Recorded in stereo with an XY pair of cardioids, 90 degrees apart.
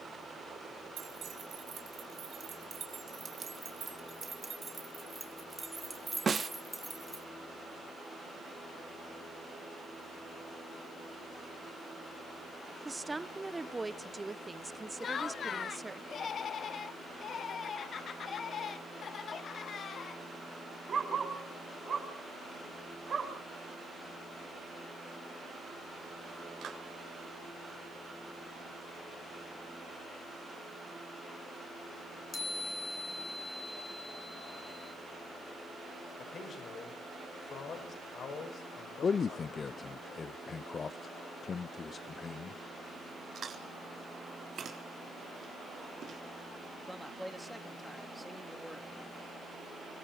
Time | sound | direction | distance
1.0 | keys jangling | 70° right | 3.5 m
6.3 | a snare drum | 35° right | 1.1 m
12.8 | a woman speaking | 15° right | 1.2 m
15.0 | laughter | 60° left | 1.2 m
20.9 | a dog barking | 45° right | 6 m
26.6 | a clap | 65° right | 5.5 m
32.3 | a chime | 45° left | 4 m
36.2 | a man speaking | 65° left | 6 m
39.0 | a man speaking | 50° left | 0.6 m
43.4 | chewing | 55° right | 3.5 m
46.9 | a man speaking | 5° left | 2.5 m